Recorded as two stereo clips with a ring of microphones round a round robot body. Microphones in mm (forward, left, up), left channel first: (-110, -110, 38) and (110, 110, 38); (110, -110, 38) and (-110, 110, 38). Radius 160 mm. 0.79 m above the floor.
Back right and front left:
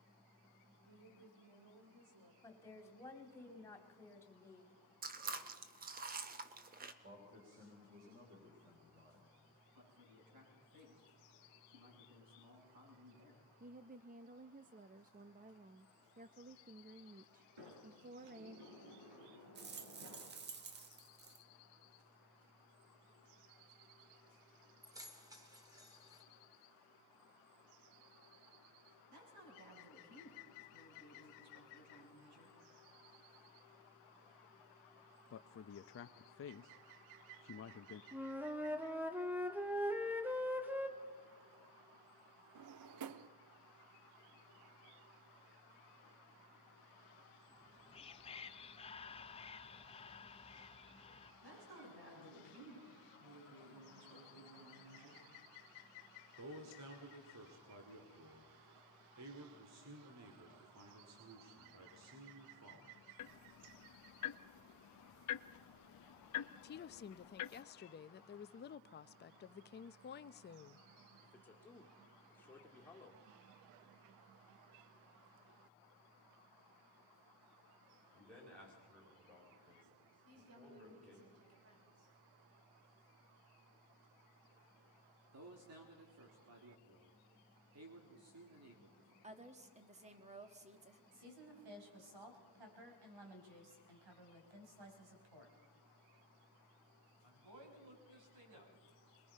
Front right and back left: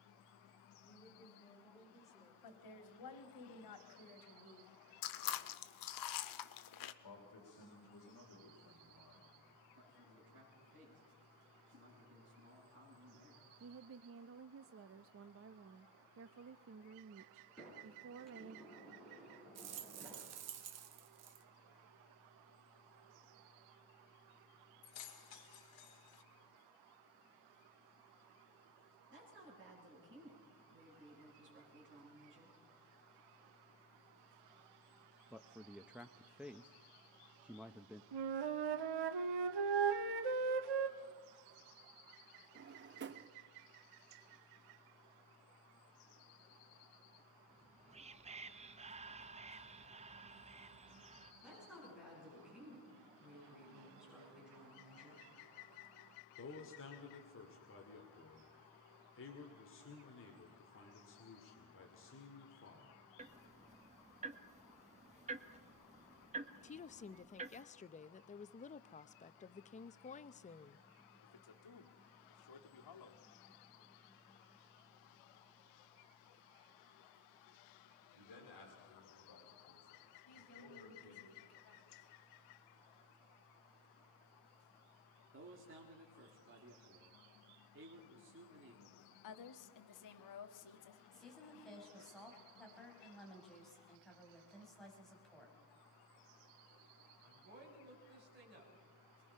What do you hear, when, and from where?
0.8 s a woman speaking: 35° left, 4 m
2.4 s a woman speaking: 55° right, 2.5 m
5.0 s chewing: 20° right, 0.9 m
7.0 s a man speaking: 20° right, 4 m
9.7 s a man speaking: 80° left, 9 m
13.6 s a woman speaking: 100° left, 0.5 m
17.6 s a sliding door: 45° left, 7 m
19.6 s a rattle: 100° left, 1.3 m
24.8 s keys jangling: 35° right, 1.7 m
29.1 s a woman speaking: 80° left, 8 m
35.3 s a man speaking: 140° right, 0.6 m
38.1 s a flute: 130° left, 1.0 m
42.5 s a drawer: 80° left, 0.6 m
47.5 s whispering: 175° left, 0.8 m
51.4 s a woman speaking: 45° left, 8 m
56.4 s a man speaking: 5° left, 2 m
63.2 s ticking: 160° right, 0.8 m
66.6 s a woman speaking: 100° right, 0.6 m
71.2 s a man speaking: 50° right, 1.9 m
78.1 s a man speaking: 20° right, 5 m
80.2 s a woman speaking: straight ahead, 5.5 m
85.3 s a man speaking: 85° left, 2 m
89.2 s a woman speaking: 25° right, 1.4 m
91.1 s a woman speaking: 45° left, 4.5 m
97.2 s a woman speaking: 75° left, 6.5 m